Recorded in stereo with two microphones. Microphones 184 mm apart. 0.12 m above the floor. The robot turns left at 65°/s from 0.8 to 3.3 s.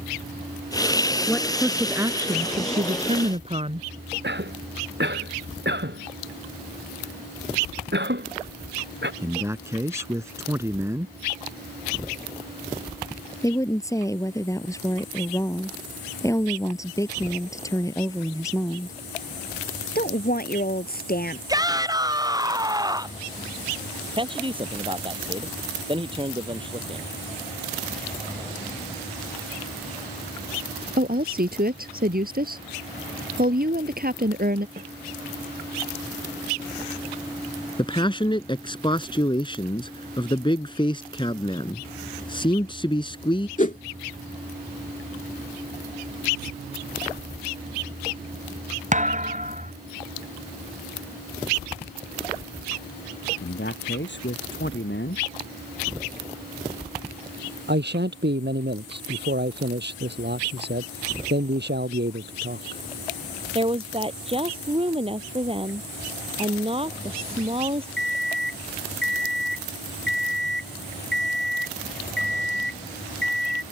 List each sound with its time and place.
1.3 s a woman speaking: 20° left; by 3.9 s 110° right
4.2 s a cough: 75° right (ahead or behind)
9.2 s a man speaking: 15° right (ahead or behind)
13.4 s a woman speaking: 20° left (ahead or behind)
19.9 s a woman speaking: 55° left (ahead or behind)
21.5 s a shout: 20° right (ahead or behind)
24.2 s a man speaking: 30° right (ahead or behind)
31.0 s a woman speaking: 55° right (ahead or behind)
34.8 s a snare drum: 55° right (ahead or behind)
37.8 s a man speaking: 30° left (ahead or behind)
43.6 s a whoosh: 45° left (ahead or behind)
48.9 s a thud: 40° right (ahead or behind)
53.4 s a man speaking: 85° left
57.7 s a man speaking: 70° right (ahead or behind)
63.5 s a woman speaking: 30° right (ahead or behind)
68.0 s an alarm clock: 90° left